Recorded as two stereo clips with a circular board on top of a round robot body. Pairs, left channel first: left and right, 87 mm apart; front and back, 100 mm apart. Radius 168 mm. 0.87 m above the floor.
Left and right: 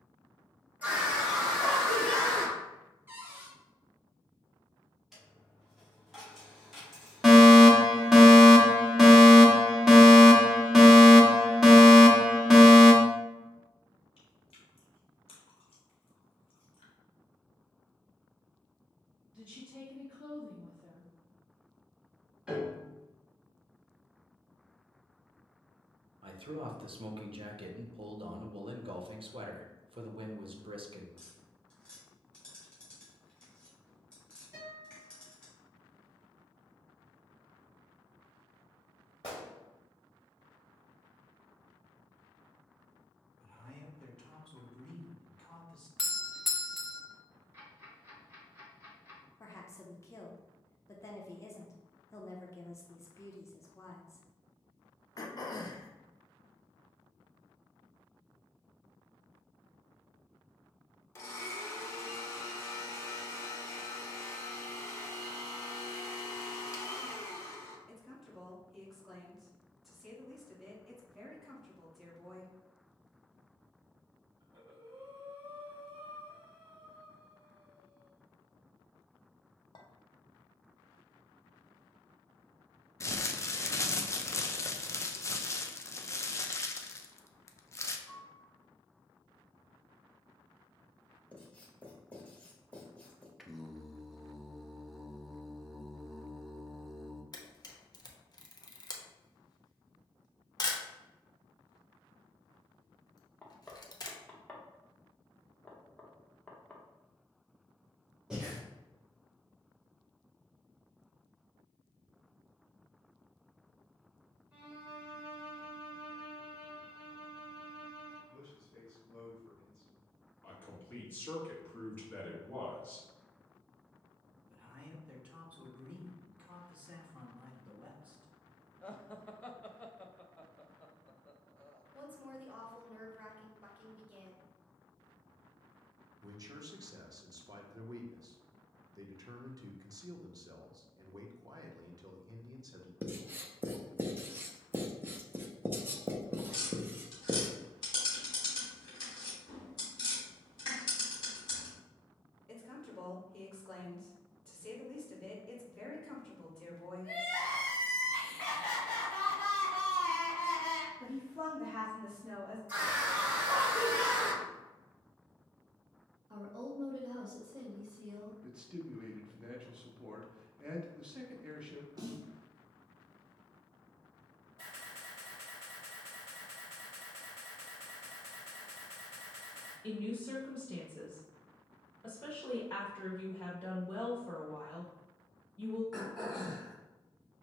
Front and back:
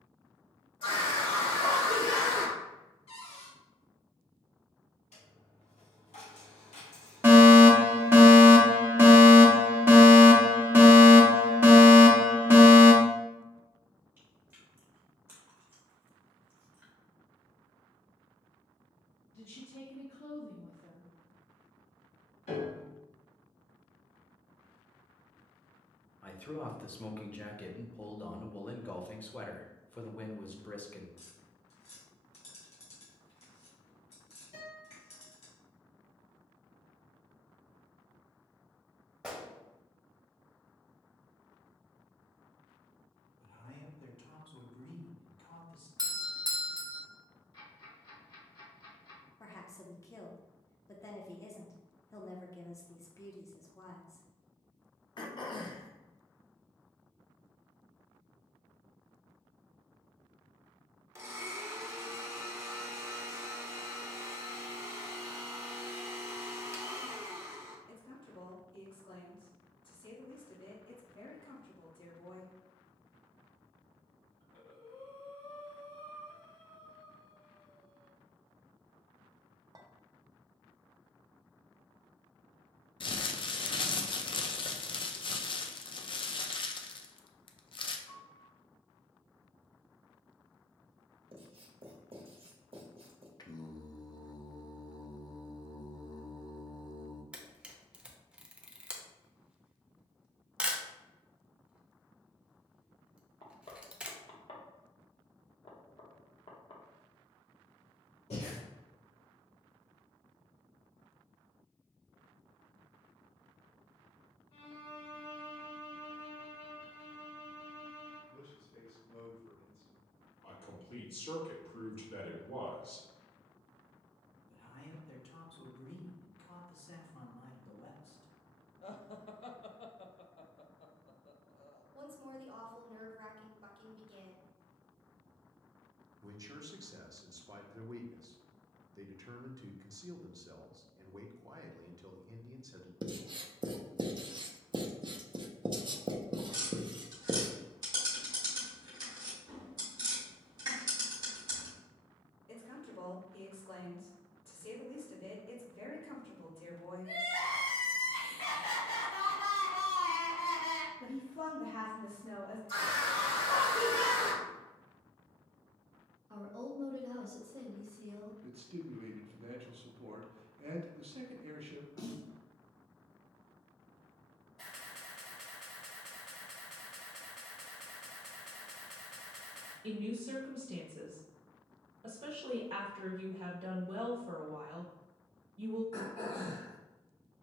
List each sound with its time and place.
0.8 s a scream: 20° right, 1.8 m; by 2.6 s 10° left, 3.5 m
3.1 s a cupboard door: 20° right, 1.1 m
5.1 s a dropped coin: straight ahead, 0.9 m
7.2 s a fire alarm: 175° right, 1.2 m
14.2 s chewing: 110° left, 0.7 m
19.3 s a woman speaking: 10° right, 1.3 m
22.5 s a piano: 10° right, 1.0 m
26.2 s a man speaking: 75° right, 0.7 m
31.2 s tapping: 10° left, 1.9 m
34.5 s a guitar: 30° right, 1.5 m
39.2 s a gunshot: 100° left, 0.7 m
43.4 s a man speaking: 10° left, 1.6 m
46.0 s a doorbell: 175° right, 0.8 m
47.5 s ticking: 30° right, 1.7 m
49.4 s a woman speaking: 45° left, 0.8 m
55.2 s throat clearing: 45° left, 0.6 m
61.1 s a blender: 130° left, 1.1 m
67.9 s a woman speaking: straight ahead, 1.4 m
74.4 s breathing: 35° right, 1.3 m
79.8 s a clink: 125° left, 0.5 m
83.0 s crumpling: 35° left, 0.5 m
88.1 s a piano: 20° left, 1.7 m
91.3 s writing: 165° left, 1.0 m
93.4 s singing: straight ahead, 0.7 m
97.3 s a camera shutter: 105° left, 0.9 m
103.4 s knocking: 15° left, 1.0 m
108.3 s breathing: 10° right, 1.3 m
114.5 s a violin: 15° right, 1.8 m
118.3 s a man speaking: 10° left, 1.9 m
120.4 s a man speaking: 20° left, 1.9 m
124.5 s a man speaking: 15° right, 1.3 m
128.8 s laughter: 15° left, 0.6 m
131.9 s a woman speaking: 160° right, 1.1 m
136.2 s a man speaking: 130° right, 0.7 m
143.0 s writing: 150° right, 0.6 m
146.5 s tapping: 130° left, 1.0 m
152.5 s a woman speaking: 10° left, 1.5 m
157.0 s crying: 15° left, 2.0 m
161.0 s a woman speaking: 10° right, 1.6 m
162.7 s a scream: 20° right, 1.8 m
166.3 s a woman speaking: 125° right, 0.9 m
168.4 s a man speaking: 170° right, 0.7 m
172.0 s a snare drum: 50° right, 0.9 m
174.6 s a camera shutter: 90° right, 0.6 m
179.8 s a woman speaking: 160° left, 0.9 m
185.9 s throat clearing: straight ahead, 1.9 m